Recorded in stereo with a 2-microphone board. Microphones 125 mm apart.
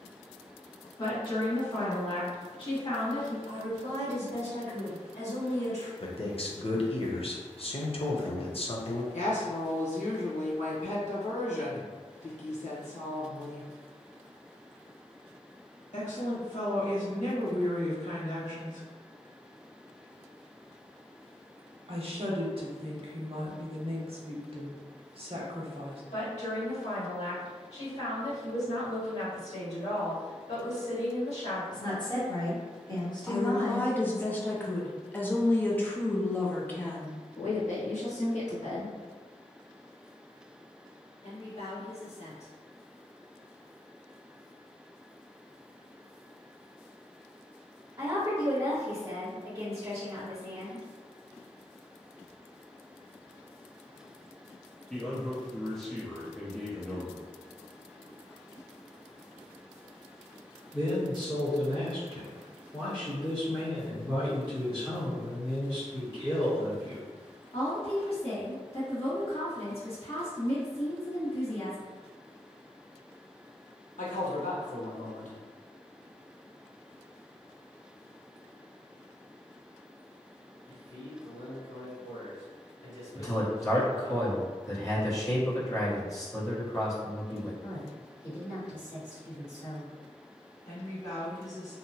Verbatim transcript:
But during the final act, she found that he... I replied as best I could, as only a true... But Dick's good ears soon told him that something... Casserole is usually my pet diversion, Dicky said solemnly. Excellent fellow is never weary of kind actions. I shuddered to think who might be the next victim, sacrificed. But during the final act, she found that he was not looking at the stage at all, but was sitting in the shadows. It's not set right, and I replied as best I could, as only a true lover can. Wait a bit, you shall soon get to bed. Henry bowed his assent. I offered you enough, he said, again stretching out his hand. He unhooked the receiver and gave a number. Then Sultan asked him, why should this man invite you to his home and then speak ill of you? All the papers say that the vote of confidence was passed amid scenes of enthusiasm. I called her back for one moment. Until a dark coil that had the shape of a dragon slithered across the Milky Way. But he did not dissect even so. Henry bowed his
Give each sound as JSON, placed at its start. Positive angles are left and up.
{"t": 1.0, "sound": "a woman speaking", "side_deg": 40, "distance_m": 1.4}
{"t": 3.5, "sound": "a woman speaking", "side_deg": 60, "distance_m": 1.6}
{"t": 6.0, "sound": "a man speaking", "side_deg": 50, "distance_m": 0.6}
{"t": 9.1, "sound": "a woman speaking", "side_deg": 70, "distance_m": 0.9}
{"t": 15.9, "sound": "a woman speaking", "side_deg": 75, "distance_m": 1.2}
{"t": 21.9, "sound": "a woman speaking", "side_deg": -50, "distance_m": 0.6}
{"t": 26.1, "sound": "a woman speaking", "side_deg": 65, "distance_m": 1.8}
{"t": 31.7, "sound": "a woman speaking", "side_deg": 35, "distance_m": 1.0}
{"t": 33.3, "sound": "a woman speaking", "side_deg": 15, "distance_m": 0.5}
{"t": 37.4, "sound": "a woman speaking", "side_deg": 70, "distance_m": 1.0}
{"t": 41.2, "sound": "a woman speaking", "side_deg": 60, "distance_m": 1.1}
{"t": 48.0, "sound": "a woman speaking", "side_deg": -25, "distance_m": 0.9}
{"t": 54.9, "sound": "a man speaking", "side_deg": 5, "distance_m": 0.6}
{"t": 60.7, "sound": "a man speaking", "side_deg": 35, "distance_m": 1.3}
{"t": 67.5, "sound": "a woman speaking", "side_deg": 50, "distance_m": 1.6}
{"t": 74.0, "sound": "a man speaking", "side_deg": 80, "distance_m": 0.9}
{"t": 80.7, "sound": "a man speaking", "side_deg": 75, "distance_m": 1.1}
{"t": 83.1, "sound": "a man speaking", "side_deg": 25, "distance_m": 0.8}
{"t": 87.6, "sound": "a woman speaking", "side_deg": 55, "distance_m": 1.5}
{"t": 90.7, "sound": "a woman speaking", "side_deg": 70, "distance_m": 1.3}